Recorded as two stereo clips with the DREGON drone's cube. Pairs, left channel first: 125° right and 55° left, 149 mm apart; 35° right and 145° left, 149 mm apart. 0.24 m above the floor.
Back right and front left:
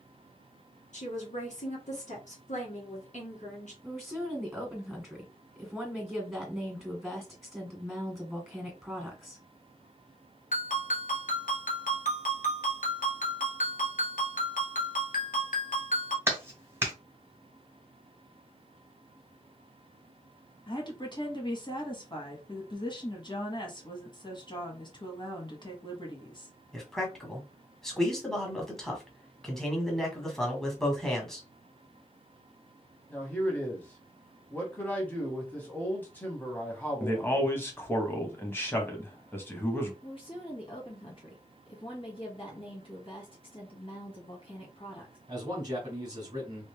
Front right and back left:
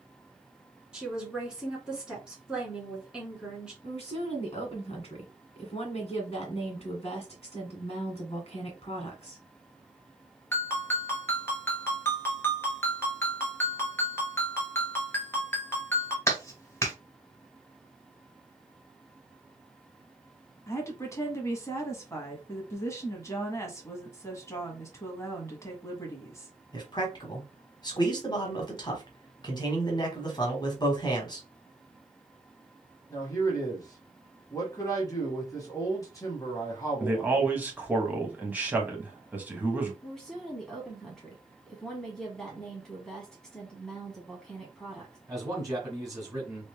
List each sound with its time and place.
0.9 s a woman speaking: 130° right, 2 m
3.8 s a woman speaking: 30° right, 1.8 m
10.5 s a ringtone: 110° right, 1.3 m
16.3 s a clap: 5° left, 1.2 m
20.7 s a woman speaking: 90° right, 1.3 m
26.7 s a man speaking: 40° right, 1.3 m
33.1 s a man speaking: 60° right, 1.2 m
37.0 s a man speaking: 160° right, 0.9 m
40.0 s a woman speaking: 120° right, 1.7 m
45.3 s a man speaking: 95° left, 1.5 m